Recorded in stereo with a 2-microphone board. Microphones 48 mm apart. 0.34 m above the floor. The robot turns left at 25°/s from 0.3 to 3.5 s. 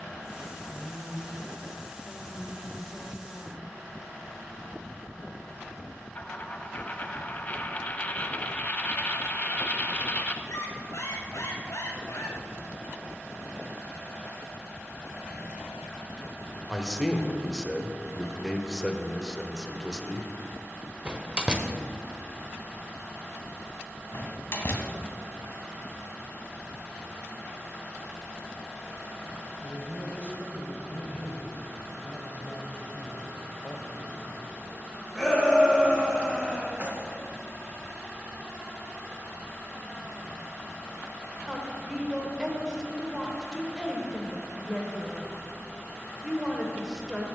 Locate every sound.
0.7 s a woman speaking: 35° left, 1.4 m; by 3.6 s 35° right, 1.4 m
6.2 s a dropped coin: 30° left (ahead or behind), 0.8 m
10.4 s a squeak: 85° left, 2.5 m
16.7 s a man speaking: centre (ahead or behind), 1.1 m
21.1 s a door slam: 20° right (ahead or behind), 1.0 m
24.1 s a door slam: 50° left (ahead or behind), 1.6 m
29.6 s a man speaking: 30° left (ahead or behind), 1.7 m
35.1 s a shout: centre (ahead or behind), 3 m
36.8 s keys jangling: 40° right (ahead or behind), 2.5 m
41.5 s a woman speaking: 10° right (ahead or behind), 1.5 m